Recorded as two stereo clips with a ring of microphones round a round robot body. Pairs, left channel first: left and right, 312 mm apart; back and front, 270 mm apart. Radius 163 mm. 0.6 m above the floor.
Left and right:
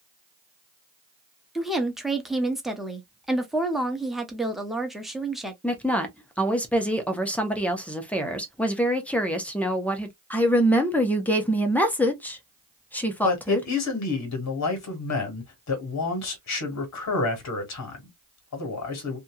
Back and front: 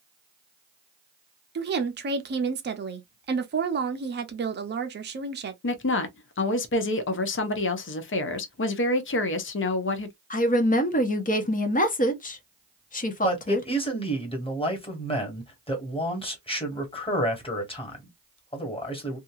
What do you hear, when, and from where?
1.6 s a woman speaking: straight ahead, 0.8 m
5.6 s a woman speaking: 175° left, 0.7 m
10.3 s a woman speaking: 170° left, 0.8 m
13.2 s a man speaking: 115° left, 1.6 m